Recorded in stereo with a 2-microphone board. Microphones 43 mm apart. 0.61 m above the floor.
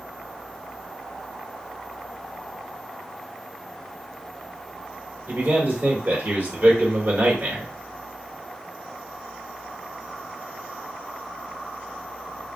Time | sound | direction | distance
5.3 | a man speaking | 55° right (ahead or behind) | 1.6 m